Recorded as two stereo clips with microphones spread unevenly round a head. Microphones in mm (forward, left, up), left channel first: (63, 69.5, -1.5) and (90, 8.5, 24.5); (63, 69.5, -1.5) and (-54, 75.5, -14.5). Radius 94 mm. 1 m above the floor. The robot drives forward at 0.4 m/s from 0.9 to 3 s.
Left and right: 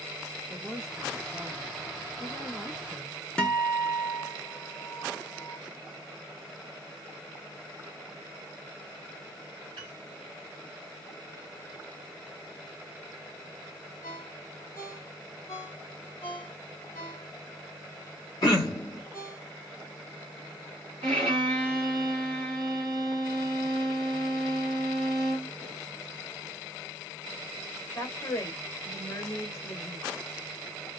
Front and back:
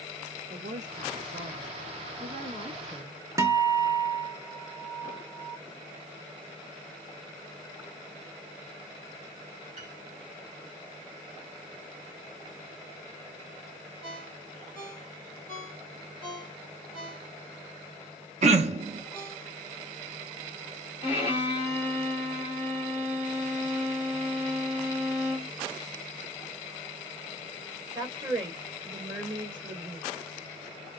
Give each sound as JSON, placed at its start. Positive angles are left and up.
{"t": 0.5, "sound": "a woman speaking", "azimuth_deg": -145, "distance_m": 0.7}
{"t": 3.4, "sound": "a guitar", "azimuth_deg": 145, "distance_m": 0.5}
{"t": 9.8, "sound": "a piano", "azimuth_deg": -125, "distance_m": 1.6}
{"t": 14.0, "sound": "a ringtone", "azimuth_deg": -165, "distance_m": 1.8}
{"t": 18.4, "sound": "throat clearing", "azimuth_deg": 165, "distance_m": 0.6}
{"t": 21.0, "sound": "a violin", "azimuth_deg": -105, "distance_m": 0.8}
{"t": 27.9, "sound": "a woman speaking", "azimuth_deg": 135, "distance_m": 1.3}